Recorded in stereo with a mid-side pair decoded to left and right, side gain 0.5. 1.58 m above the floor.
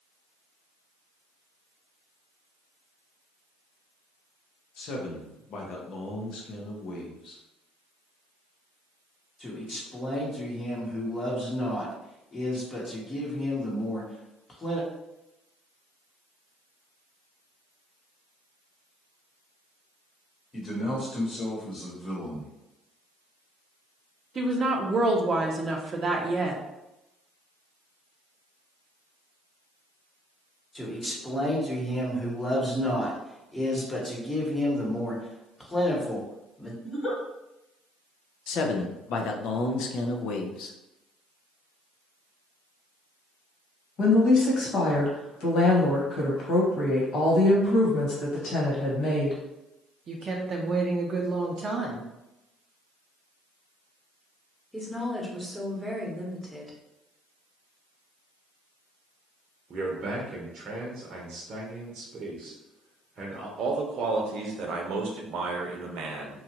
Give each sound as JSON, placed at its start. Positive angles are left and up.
{"t": 4.8, "sound": "a man speaking", "azimuth_deg": 60, "distance_m": 0.7}
{"t": 9.4, "sound": "a man speaking", "azimuth_deg": 30, "distance_m": 1.0}
{"t": 20.5, "sound": "a man speaking", "azimuth_deg": 25, "distance_m": 1.1}
{"t": 24.4, "sound": "a woman speaking", "azimuth_deg": -30, "distance_m": 0.6}
{"t": 30.8, "sound": "a man speaking", "azimuth_deg": 15, "distance_m": 1.1}
{"t": 36.8, "sound": "a giggle", "azimuth_deg": 40, "distance_m": 1.3}
{"t": 38.5, "sound": "a man speaking", "azimuth_deg": 65, "distance_m": 0.6}
{"t": 44.0, "sound": "a woman speaking", "azimuth_deg": 55, "distance_m": 1.4}
{"t": 50.1, "sound": "a woman speaking", "azimuth_deg": -40, "distance_m": 0.5}
{"t": 54.7, "sound": "a woman speaking", "azimuth_deg": 0, "distance_m": 1.1}
{"t": 59.7, "sound": "a man speaking", "azimuth_deg": -45, "distance_m": 0.7}
{"t": 63.6, "sound": "a man speaking", "azimuth_deg": -60, "distance_m": 0.8}